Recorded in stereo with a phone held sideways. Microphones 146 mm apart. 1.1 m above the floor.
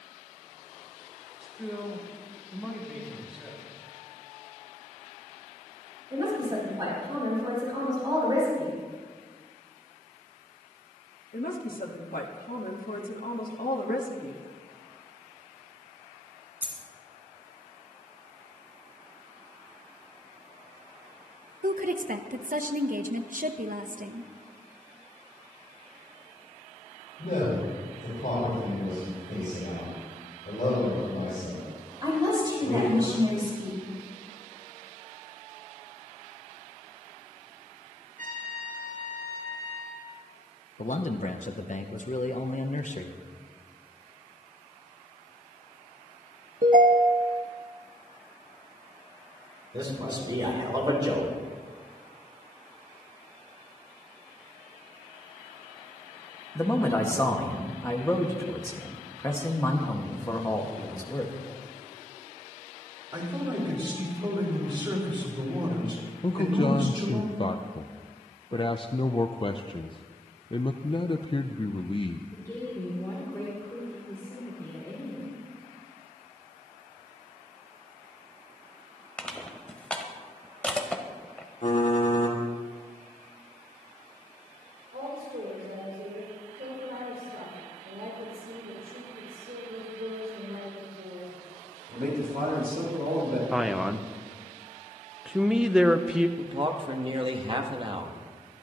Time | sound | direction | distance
1.4 | a man speaking | 5° right (ahead or behind) | 4 m
6.1 | a woman speaking | 30° right (ahead or behind) | 6 m
11.3 | a woman speaking | 85° left | 1.5 m
16.6 | a dropped coin | 10° right (ahead or behind) | 2.0 m
21.6 | a woman speaking | 70° right (ahead or behind) | 0.8 m
27.2 | a man speaking | 60° left (ahead or behind) | 7 m
32.0 | a woman speaking | 30° right (ahead or behind) | 6 m
38.2 | a trumpet | 75° right (ahead or behind) | 4.5 m
40.8 | a man speaking | 60° left (ahead or behind) | 0.8 m
46.6 | a ringtone | 75° right (ahead or behind) | 1.0 m
49.7 | a man speaking | 30° right (ahead or behind) | 3.5 m
56.5 | a man speaking | 20° left (ahead or behind) | 1.7 m
63.1 | a man speaking | 35° right (ahead or behind) | 4.5 m
66.2 | a man speaking | 35° left (ahead or behind) | 0.5 m
72.3 | a woman speaking | 20° left (ahead or behind) | 3 m
79.2 | crushing | 10° left (ahead or behind) | 1.3 m
81.6 | typing on a keyboard | 55° left (ahead or behind) | 2.5 m
84.9 | a woman speaking | 85° right | 4 m
91.9 | a man speaking | 85° right | 5.5 m
93.5 | a man speaking | 5° right (ahead or behind) | 0.6 m
96.4 | a man speaking | 35° right (ahead or behind) | 1.2 m